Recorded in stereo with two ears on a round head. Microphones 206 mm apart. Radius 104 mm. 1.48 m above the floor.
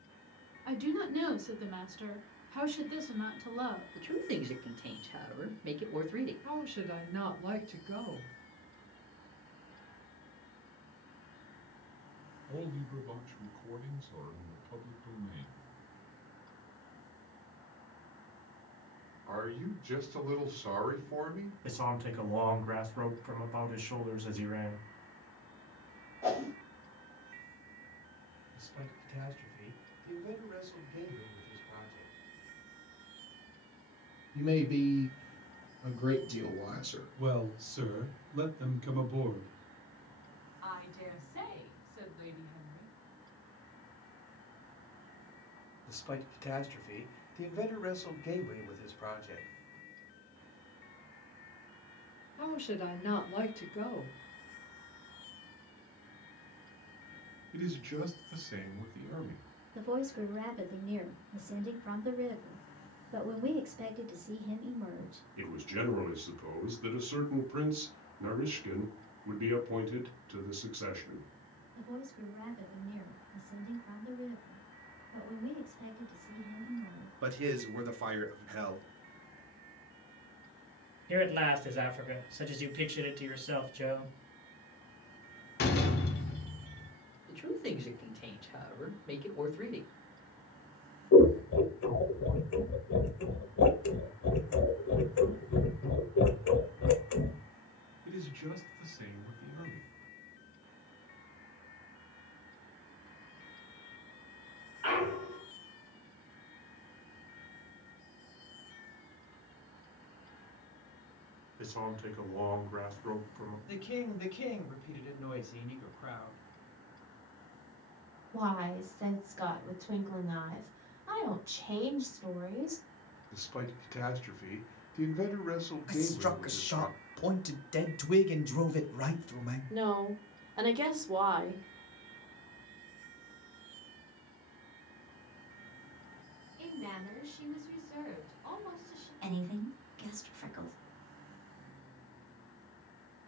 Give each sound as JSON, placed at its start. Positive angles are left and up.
{"t": 0.7, "sound": "a woman speaking", "side_deg": -70, "distance_m": 0.8}
{"t": 4.0, "sound": "a man speaking", "side_deg": -55, "distance_m": 0.7}
{"t": 6.4, "sound": "a woman speaking", "side_deg": -55, "distance_m": 0.6}
{"t": 12.5, "sound": "a man speaking", "side_deg": -65, "distance_m": 1.6}
{"t": 19.3, "sound": "a man speaking", "side_deg": -80, "distance_m": 0.9}
{"t": 21.6, "sound": "a man speaking", "side_deg": -70, "distance_m": 0.9}
{"t": 26.2, "sound": "a whoosh", "side_deg": -10, "distance_m": 0.8}
{"t": 28.5, "sound": "a man speaking", "side_deg": -55, "distance_m": 1.4}
{"t": 34.3, "sound": "a man speaking", "side_deg": -45, "distance_m": 1.4}
{"t": 37.2, "sound": "a man speaking", "side_deg": -60, "distance_m": 1.2}
{"t": 40.6, "sound": "a woman speaking", "side_deg": -70, "distance_m": 1.4}
{"t": 45.9, "sound": "a man speaking", "side_deg": 10, "distance_m": 0.6}
{"t": 52.4, "sound": "a woman speaking", "side_deg": 30, "distance_m": 0.7}
{"t": 57.5, "sound": "a man speaking", "side_deg": -40, "distance_m": 0.7}
{"t": 59.8, "sound": "a woman speaking", "side_deg": -60, "distance_m": 0.9}
{"t": 65.4, "sound": "a man speaking", "side_deg": -70, "distance_m": 0.9}
{"t": 71.8, "sound": "a woman speaking", "side_deg": -55, "distance_m": 1.4}
{"t": 77.2, "sound": "a man speaking", "side_deg": -55, "distance_m": 0.5}
{"t": 81.1, "sound": "a man speaking", "side_deg": -40, "distance_m": 1.0}
{"t": 85.6, "sound": "a door slam", "side_deg": 40, "distance_m": 0.5}
{"t": 87.3, "sound": "a man speaking", "side_deg": 0, "distance_m": 1.0}
{"t": 91.1, "sound": "scissors", "side_deg": 60, "distance_m": 0.7}
{"t": 98.0, "sound": "a man speaking", "side_deg": -75, "distance_m": 1.0}
{"t": 104.8, "sound": "a clunk", "side_deg": -60, "distance_m": 1.5}
{"t": 111.6, "sound": "a man speaking", "side_deg": -55, "distance_m": 0.8}
{"t": 113.7, "sound": "a woman speaking", "side_deg": 50, "distance_m": 0.6}
{"t": 118.3, "sound": "a woman speaking", "side_deg": -10, "distance_m": 1.1}
{"t": 123.3, "sound": "a man speaking", "side_deg": 10, "distance_m": 0.5}
{"t": 125.9, "sound": "a man speaking", "side_deg": 50, "distance_m": 0.7}
{"t": 129.7, "sound": "a woman speaking", "side_deg": -20, "distance_m": 0.5}
{"t": 136.6, "sound": "a woman speaking", "side_deg": -70, "distance_m": 1.1}
{"t": 139.2, "sound": "a woman speaking", "side_deg": -70, "distance_m": 1.4}